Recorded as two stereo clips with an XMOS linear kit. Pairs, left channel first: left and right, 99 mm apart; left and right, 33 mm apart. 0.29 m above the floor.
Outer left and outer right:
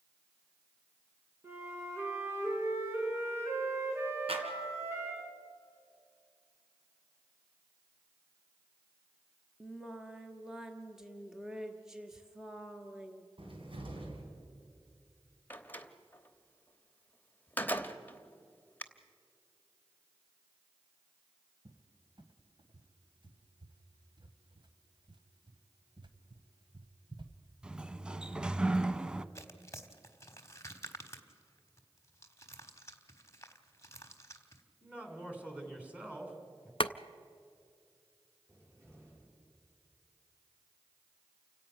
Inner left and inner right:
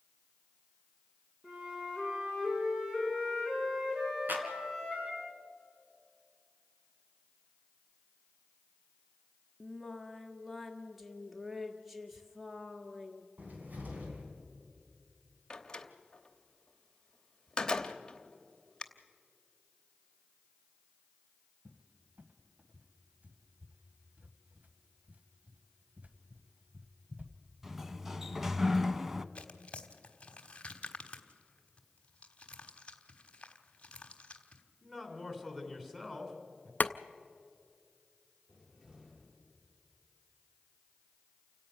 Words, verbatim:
My London Bridge is falling. Not more so than yourself.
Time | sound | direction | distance
1.4 | a flute | 25° right (ahead or behind) | 4.5 m
4.3 | a clap | 75° right (ahead or behind) | 2.5 m
9.6 | singing | 5° right (ahead or behind) | 1.3 m
13.4 | a cupboard door | 60° right (ahead or behind) | 3 m
15.5 | a door slam | 20° left (ahead or behind) | 1.0 m
21.6 | a cupboard door | 50° right (ahead or behind) | 1.2 m
27.6 | a sliding door | 10° right (ahead or behind) | 0.6 m
29.4 | tearing paper | 30° left (ahead or behind) | 1.3 m
34.8 | a man speaking | 15° right (ahead or behind) | 3 m
36.8 | boiling | 60° left (ahead or behind) | 0.5 m
38.5 | a cupboard door | 30° right (ahead or behind) | 7 m